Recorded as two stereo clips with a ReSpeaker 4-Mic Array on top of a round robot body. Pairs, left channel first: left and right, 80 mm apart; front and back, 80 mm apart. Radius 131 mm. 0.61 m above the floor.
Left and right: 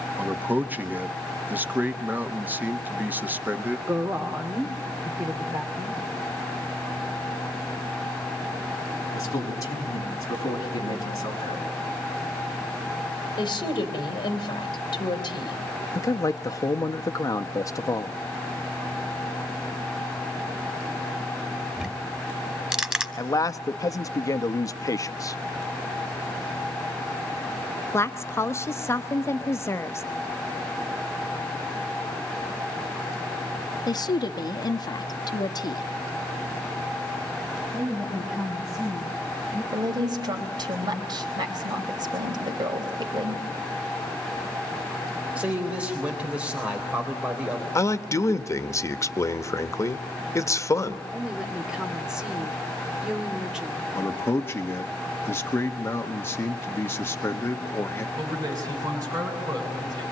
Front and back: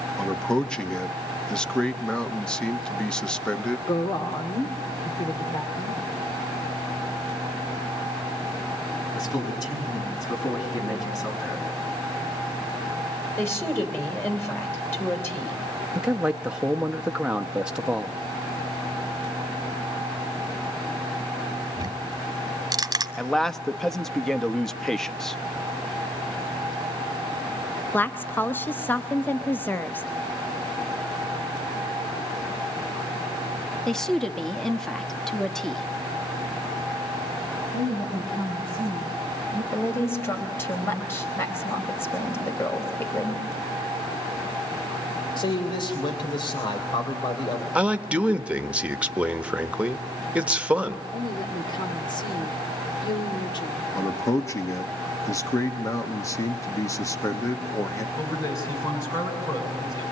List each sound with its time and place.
0.2 s a man speaking: 65° right, 1.2 m
3.9 s a woman speaking: 25° right, 1.9 m
9.1 s a man speaking: 40° left, 6.5 m
13.4 s a woman speaking: 60° left, 3.5 m
15.9 s a man speaking: 105° left, 0.7 m
21.8 s ticking: 170° right, 1.5 m
23.2 s a man speaking: 85° left, 0.9 m
27.9 s a woman speaking: 55° left, 1.0 m
33.9 s a woman speaking: 85° left, 1.0 m
37.7 s a woman speaking: 5° right, 4.5 m
39.7 s a woman speaking: 60° right, 3.5 m
45.4 s a man speaking: 15° right, 3.5 m
47.8 s a man speaking: 115° left, 1.3 m
51.1 s a woman speaking: 10° right, 2.5 m
54.0 s a man speaking: 35° left, 1.3 m
58.1 s a man speaking: 45° right, 7.5 m